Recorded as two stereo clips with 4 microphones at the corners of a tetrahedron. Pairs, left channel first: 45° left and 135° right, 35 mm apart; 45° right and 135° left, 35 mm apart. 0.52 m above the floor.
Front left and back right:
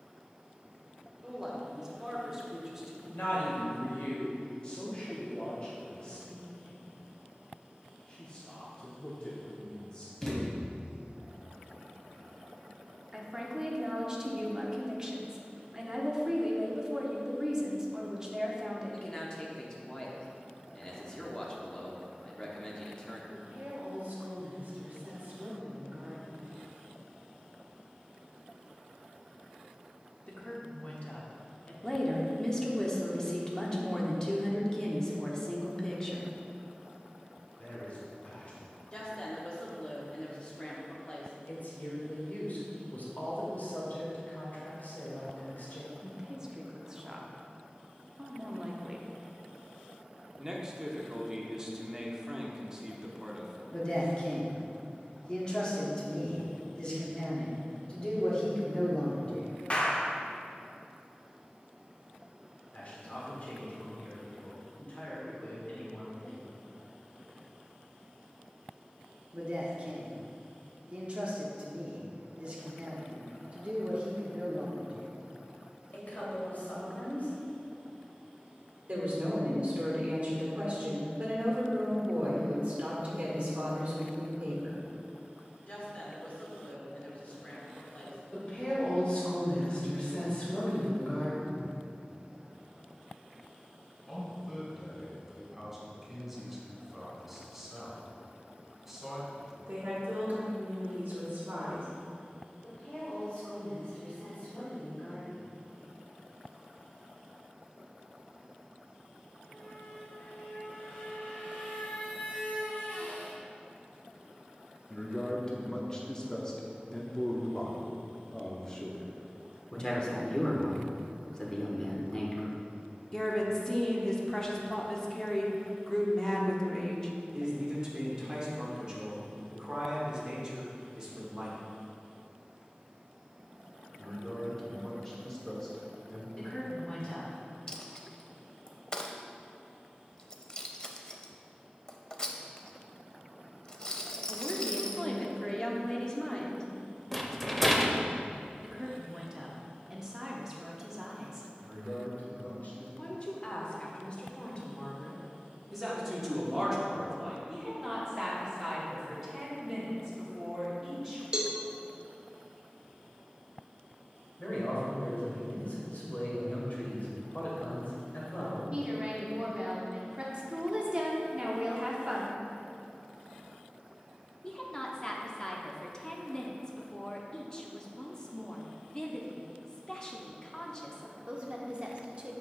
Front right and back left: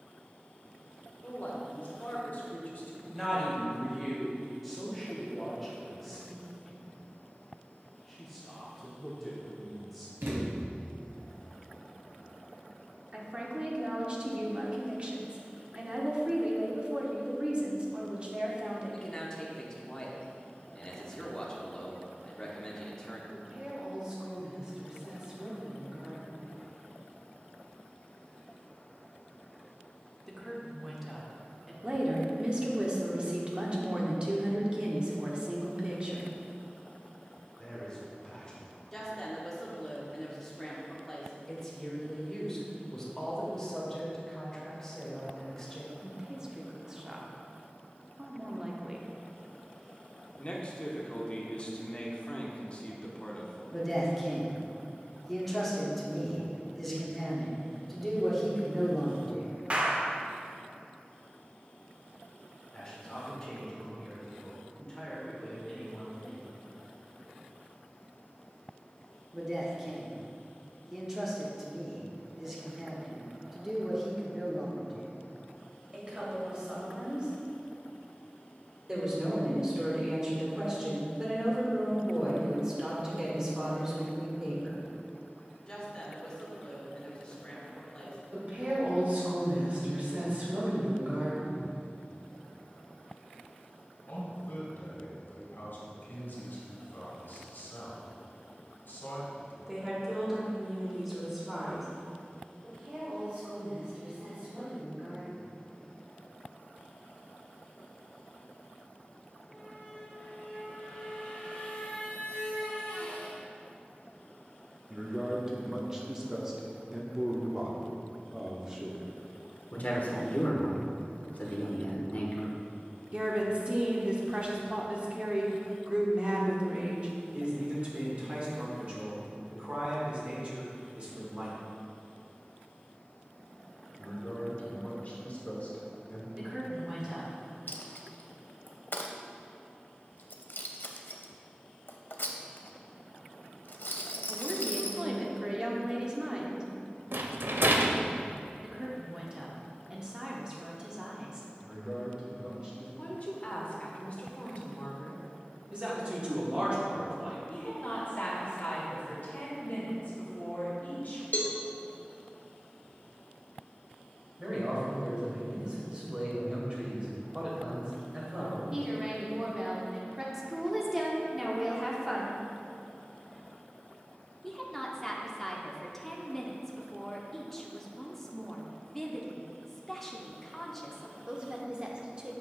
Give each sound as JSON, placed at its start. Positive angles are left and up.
{"t": 1.2, "sound": "a man speaking", "azimuth_deg": -60, "distance_m": 1.3}
{"t": 3.1, "sound": "a woman speaking", "azimuth_deg": 55, "distance_m": 2.5}
{"t": 4.6, "sound": "a man speaking", "azimuth_deg": 45, "distance_m": 1.0}
{"t": 10.2, "sound": "a thud", "azimuth_deg": 125, "distance_m": 1.4}
{"t": 13.1, "sound": "a woman speaking", "azimuth_deg": 165, "distance_m": 0.9}
{"t": 18.9, "sound": "a man speaking", "azimuth_deg": 10, "distance_m": 0.8}
{"t": 23.3, "sound": "a woman speaking", "azimuth_deg": -160, "distance_m": 1.7}
{"t": 30.3, "sound": "a woman speaking", "azimuth_deg": 50, "distance_m": 1.2}
{"t": 31.8, "sound": "a woman speaking", "azimuth_deg": 105, "distance_m": 1.0}
{"t": 37.6, "sound": "a man speaking", "azimuth_deg": 20, "distance_m": 1.7}
{"t": 38.9, "sound": "a woman speaking", "azimuth_deg": 35, "distance_m": 0.8}
{"t": 41.5, "sound": "a woman speaking", "azimuth_deg": 30, "distance_m": 1.6}
{"t": 46.0, "sound": "a woman speaking", "azimuth_deg": 180, "distance_m": 0.7}
{"t": 50.4, "sound": "a man speaking", "azimuth_deg": -70, "distance_m": 0.9}
{"t": 53.7, "sound": "a man speaking", "azimuth_deg": 45, "distance_m": 1.3}
{"t": 59.7, "sound": "a clap", "azimuth_deg": 90, "distance_m": 0.7}
{"t": 62.7, "sound": "a man speaking", "azimuth_deg": 20, "distance_m": 1.8}
{"t": 69.3, "sound": "a man speaking", "azimuth_deg": -160, "distance_m": 0.9}
{"t": 75.9, "sound": "a woman speaking", "azimuth_deg": 75, "distance_m": 2.0}
{"t": 78.9, "sound": "a woman speaking", "azimuth_deg": -160, "distance_m": 1.8}
{"t": 85.7, "sound": "a woman speaking", "azimuth_deg": 20, "distance_m": 1.7}
{"t": 88.3, "sound": "a woman speaking", "azimuth_deg": 100, "distance_m": 2.0}
{"t": 94.1, "sound": "a man speaking", "azimuth_deg": -50, "distance_m": 2.0}
{"t": 99.7, "sound": "a woman speaking", "azimuth_deg": -160, "distance_m": 1.4}
{"t": 102.6, "sound": "a woman speaking", "azimuth_deg": 100, "distance_m": 2.0}
{"t": 109.5, "sound": "a squeak", "azimuth_deg": 10, "distance_m": 1.7}
{"t": 114.9, "sound": "a man speaking", "azimuth_deg": 85, "distance_m": 0.7}
{"t": 119.7, "sound": "a man speaking", "azimuth_deg": -15, "distance_m": 1.1}
{"t": 123.1, "sound": "a woman speaking", "azimuth_deg": 110, "distance_m": 0.9}
{"t": 127.3, "sound": "a man speaking", "azimuth_deg": 165, "distance_m": 1.6}
{"t": 134.0, "sound": "a man speaking", "azimuth_deg": -25, "distance_m": 1.7}
{"t": 136.4, "sound": "a woman speaking", "azimuth_deg": 85, "distance_m": 1.5}
{"t": 137.7, "sound": "a dropped coin", "azimuth_deg": -20, "distance_m": 0.5}
{"t": 144.3, "sound": "a woman speaking", "azimuth_deg": 95, "distance_m": 0.8}
{"t": 147.1, "sound": "a rattle", "azimuth_deg": 135, "distance_m": 0.5}
{"t": 148.6, "sound": "a woman speaking", "azimuth_deg": 165, "distance_m": 0.7}
{"t": 151.6, "sound": "a man speaking", "azimuth_deg": 75, "distance_m": 2.0}
{"t": 153.0, "sound": "a woman speaking", "azimuth_deg": 0, "distance_m": 1.0}
{"t": 155.7, "sound": "a man speaking", "azimuth_deg": 135, "distance_m": 1.5}
{"t": 157.5, "sound": "a woman speaking", "azimuth_deg": -35, "distance_m": 1.5}
{"t": 161.3, "sound": "a cowbell", "azimuth_deg": -70, "distance_m": 0.9}
{"t": 164.4, "sound": "a man speaking", "azimuth_deg": 80, "distance_m": 1.9}
{"t": 168.7, "sound": "a woman speaking", "azimuth_deg": -170, "distance_m": 0.8}
{"t": 170.3, "sound": "a woman speaking", "azimuth_deg": -150, "distance_m": 1.0}
{"t": 174.4, "sound": "a woman speaking", "azimuth_deg": 30, "distance_m": 0.7}
{"t": 181.3, "sound": "a woman speaking", "azimuth_deg": -175, "distance_m": 0.9}